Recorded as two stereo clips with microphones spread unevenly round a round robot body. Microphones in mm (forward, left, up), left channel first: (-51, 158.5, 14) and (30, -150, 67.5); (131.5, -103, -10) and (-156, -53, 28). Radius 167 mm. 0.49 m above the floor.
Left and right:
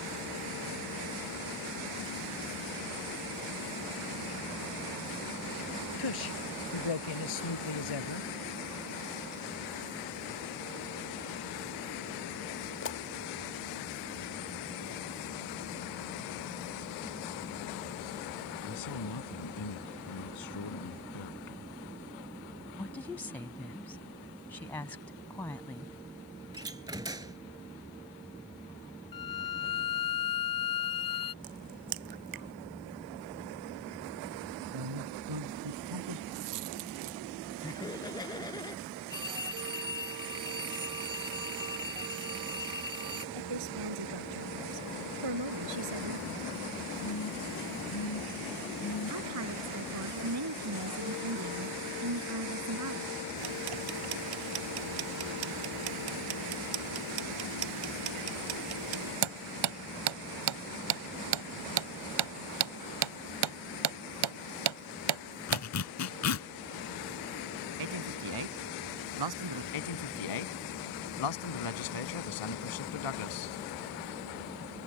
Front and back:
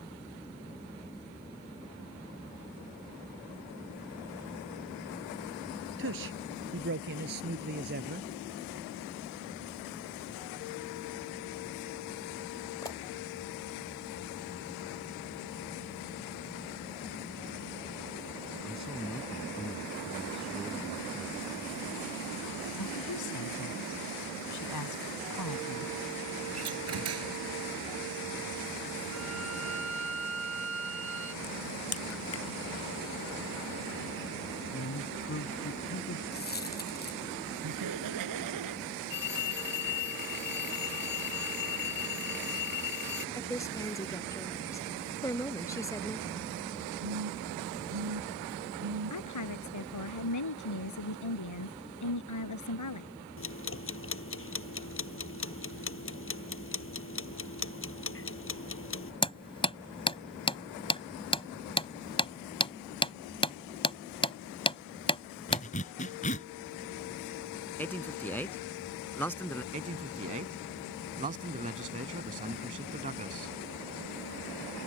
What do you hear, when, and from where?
6.0 s a man speaking: 110° left; by 8.3 s 105° left
12.8 s a pop: 65° left
18.6 s a man speaking: 80° left
22.8 s a woman speaking: 25° left
26.5 s a door slam: 155° right
29.1 s a violin: 80° left
31.4 s a crack: 50° right
34.7 s a man speaking: 55° right
36.3 s a dropped coin: 65° right
37.6 s laughter: 175° right
39.1 s a phone ringing: 5° left
43.4 s a woman speaking: 90° right
47.0 s a phone buzzing: 150° left
49.1 s a woman speaking: 35° right
53.4 s ticking: 55° right
59.2 s hammering: 80° right
65.5 s a zipper: 60° left
67.8 s a man speaking: 95° right
69.7 s a man speaking: 100° left